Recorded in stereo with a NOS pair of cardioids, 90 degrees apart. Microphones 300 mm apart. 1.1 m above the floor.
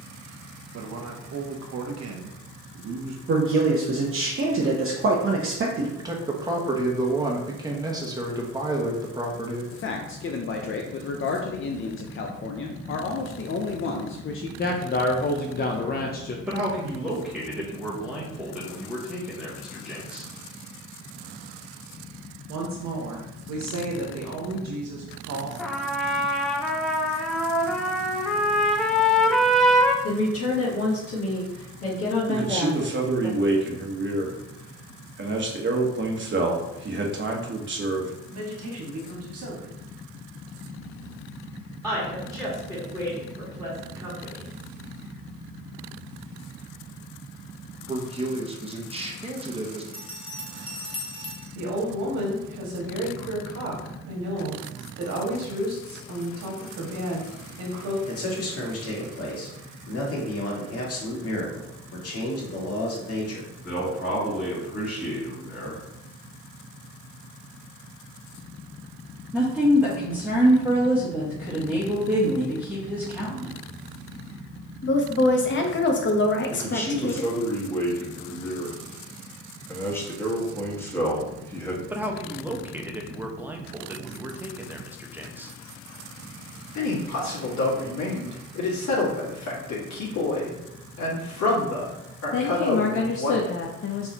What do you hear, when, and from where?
0.7 s a man speaking: 60° right, 1.0 m
3.3 s a man speaking: 45° right, 0.8 m
6.0 s a man speaking: 15° right, 1.1 m
9.7 s a man speaking: 45° left, 0.6 m
14.6 s a man speaking: 35° left, 0.6 m
16.5 s a man speaking: 5° right, 1.2 m
22.5 s a woman speaking: 65° right, 0.9 m
25.6 s a trumpet: straight ahead, 0.7 m
30.0 s a woman speaking: 50° left, 1.6 m
32.3 s a man speaking: 40° right, 1.2 m
38.3 s a man speaking: 50° right, 1.6 m
41.8 s a woman speaking: 5° left, 1.9 m
47.9 s a man speaking: 20° right, 1.0 m
49.9 s a bell: 20° left, 1.1 m
51.5 s a woman speaking: 65° right, 1.7 m
58.1 s a man speaking: 50° left, 1.8 m
63.6 s a man speaking: 25° left, 2.5 m
69.3 s a woman speaking: 5° right, 1.3 m
74.8 s a woman speaking: 40° left, 1.0 m
76.5 s a man speaking: 10° left, 1.5 m
81.9 s a man speaking: 5° right, 0.7 m
86.8 s a man speaking: 65° left, 1.8 m
92.3 s a woman speaking: 45° left, 0.6 m